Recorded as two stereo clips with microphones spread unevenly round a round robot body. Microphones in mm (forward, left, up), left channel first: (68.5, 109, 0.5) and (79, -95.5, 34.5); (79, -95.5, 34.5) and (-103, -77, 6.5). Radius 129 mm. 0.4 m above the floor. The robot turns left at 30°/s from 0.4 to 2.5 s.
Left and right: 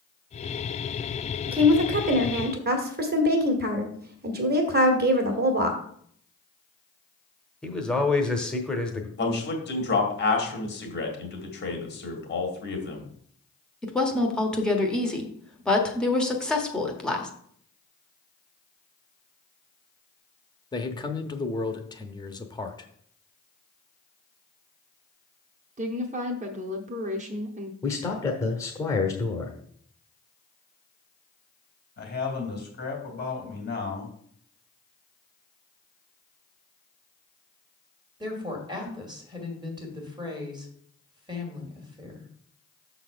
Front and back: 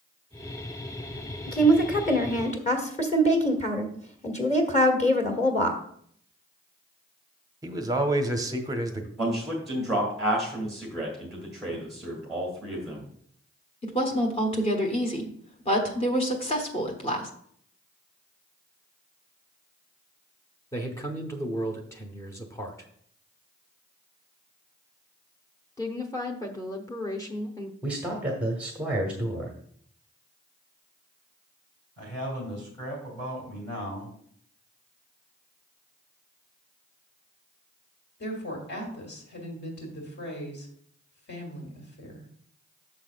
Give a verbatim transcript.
Came with a cup in her hand to ask for some baking powder, and Julia Cloud gave her the whole box. He was always as secret as the. Von Schlichten dropped ash from his cigarette into the tray that served all three of them. It was not altogether easy, but they were successful at last. They had come into the world at ten years apart. Dignified by deliberation and... We stopped at the squire's door. I haven't a scrap about me now. Therefore Athos had invented the phrase, family affair.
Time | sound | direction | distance
1.5 | a woman speaking | 20° right | 1.7 m
7.6 | a man speaking | 155° left | 0.8 m
9.2 | a man speaking | 90° left | 1.9 m
13.8 | a woman speaking | 35° left | 1.2 m
20.7 | a man speaking | 70° left | 0.8 m
25.8 | a woman speaking | 75° right | 0.8 m
27.8 | a man speaking | 120° left | 1.1 m
32.0 | a man speaking | 70° left | 3 m
38.2 | a woman speaking | 15° right | 2.5 m